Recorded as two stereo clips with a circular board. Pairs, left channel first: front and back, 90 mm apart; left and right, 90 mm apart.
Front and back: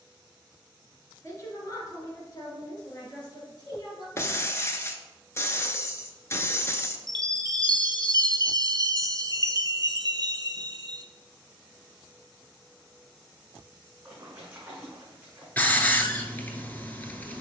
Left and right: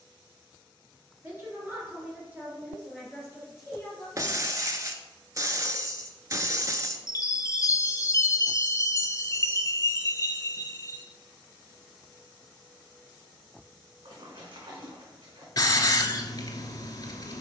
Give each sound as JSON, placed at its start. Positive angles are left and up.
{"t": 1.2, "sound": "a woman speaking", "azimuth_deg": -40, "distance_m": 2.5}
{"t": 4.2, "sound": "breaking glass", "azimuth_deg": -50, "distance_m": 0.5}
{"t": 7.1, "sound": "a chime", "azimuth_deg": 135, "distance_m": 0.6}
{"t": 14.1, "sound": "a splash", "azimuth_deg": -110, "distance_m": 3.0}
{"t": 15.6, "sound": "a hiss", "azimuth_deg": 65, "distance_m": 0.7}